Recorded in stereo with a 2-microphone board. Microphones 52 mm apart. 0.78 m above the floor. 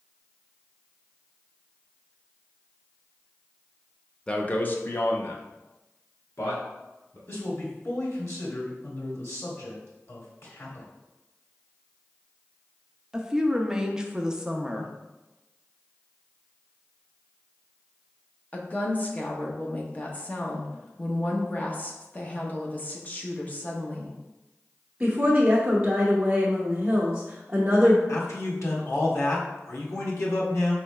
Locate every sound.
4.3 s a man speaking: 15° left (ahead or behind), 0.6 m; by 7.2 s 60° left (ahead or behind), 1.8 m
7.3 s a man speaking: 60° left (ahead or behind), 1.8 m
13.1 s a woman speaking: 15° right (ahead or behind), 0.6 m
18.5 s a woman speaking: 30° left (ahead or behind), 0.8 m
25.0 s a woman speaking: 20° right (ahead or behind), 0.9 m
28.1 s a man speaking: 60° left (ahead or behind), 1.1 m